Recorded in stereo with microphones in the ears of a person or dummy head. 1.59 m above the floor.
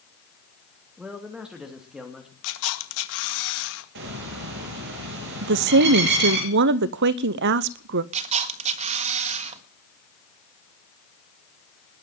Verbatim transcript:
Well, the master doesn't scale much. At the same instant, one of the quaking asp grew.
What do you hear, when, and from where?
1.0 s a man speaking: 5° right (ahead or behind), 1.9 m; by 2.3 s centre (ahead or behind), 3 m
2.4 s a camera shutter: 80° left, 2 m
4.0 s a bird: 65° right (ahead or behind), 5.5 m
5.4 s a woman speaking: 65° right (ahead or behind), 0.7 m
8.1 s a camera shutter: 35° right (ahead or behind), 1.5 m